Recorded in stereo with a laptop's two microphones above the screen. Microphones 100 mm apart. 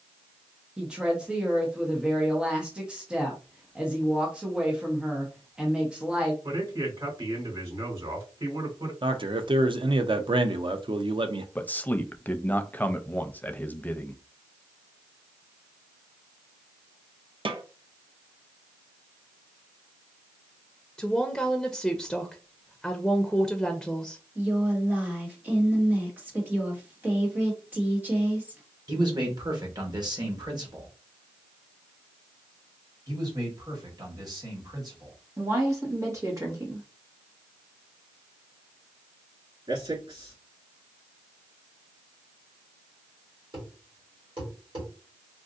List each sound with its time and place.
0.8 s a woman speaking: 10° right (ahead or behind), 0.7 m
6.4 s a man speaking: 70° right (ahead or behind), 3 m
9.0 s a man speaking: 55° right (ahead or behind), 0.5 m
11.6 s a man speaking: 15° left (ahead or behind), 0.5 m
17.4 s a snare drum: 60° right (ahead or behind), 0.5 m
21.0 s a woman speaking: 5° left (ahead or behind), 0.5 m
24.4 s a woman speaking: 20° right (ahead or behind), 1.6 m
28.9 s a man speaking: 45° right (ahead or behind), 1.2 m
33.1 s a man speaking: 40° right (ahead or behind), 1.6 m
35.4 s a woman speaking: 35° right (ahead or behind), 1.2 m
39.7 s a man speaking: 55° right (ahead or behind), 2 m
43.5 s a thud: 55° right (ahead or behind), 1.6 m